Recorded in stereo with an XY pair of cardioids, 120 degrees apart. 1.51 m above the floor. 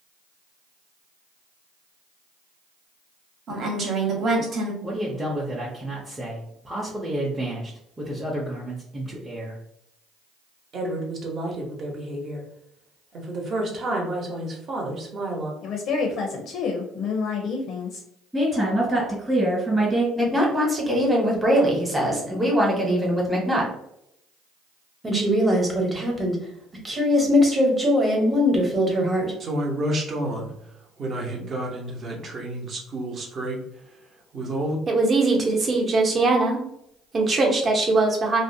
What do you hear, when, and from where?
3.5 s a woman speaking: 55° right, 1.0 m
4.8 s a man speaking: 10° right, 0.6 m
10.7 s a woman speaking: 45° right, 0.9 m
15.6 s a woman speaking: 65° left, 0.5 m
18.3 s a woman speaking: 10° right, 1.2 m
20.1 s a woman speaking: 10° right, 1.0 m
25.0 s a woman speaking: 20° right, 1.0 m
29.4 s a man speaking: 40° right, 0.8 m
34.9 s a woman speaking: 30° right, 0.8 m